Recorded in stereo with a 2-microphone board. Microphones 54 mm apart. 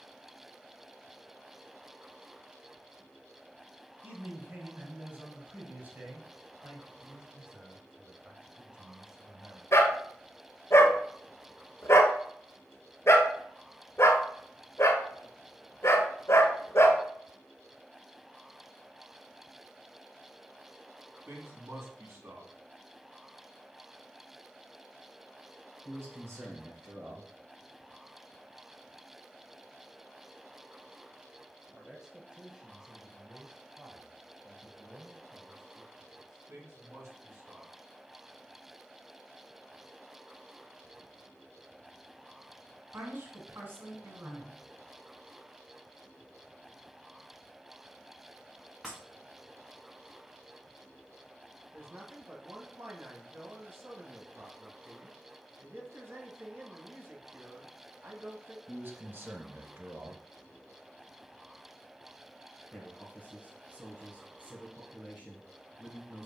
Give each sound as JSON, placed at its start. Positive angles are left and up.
{"t": 4.0, "sound": "a man speaking", "side_deg": -35, "distance_m": 2.0}
{"t": 7.0, "sound": "a man speaking", "side_deg": -20, "distance_m": 1.5}
{"t": 9.7, "sound": "a dog barking", "side_deg": 60, "distance_m": 1.1}
{"t": 21.3, "sound": "a man speaking", "side_deg": -55, "distance_m": 2.5}
{"t": 25.9, "sound": "a man speaking", "side_deg": -55, "distance_m": 3.5}
{"t": 31.7, "sound": "a man speaking", "side_deg": -15, "distance_m": 1.0}
{"t": 36.5, "sound": "a man speaking", "side_deg": -65, "distance_m": 3.0}
{"t": 42.9, "sound": "a woman speaking", "side_deg": -50, "distance_m": 3.0}
{"t": 48.8, "sound": "breaking glass", "side_deg": -5, "distance_m": 2.0}
{"t": 51.7, "sound": "a man speaking", "side_deg": -50, "distance_m": 1.7}
{"t": 58.7, "sound": "a man speaking", "side_deg": -45, "distance_m": 1.2}
{"t": 62.7, "sound": "a man speaking", "side_deg": -30, "distance_m": 2.0}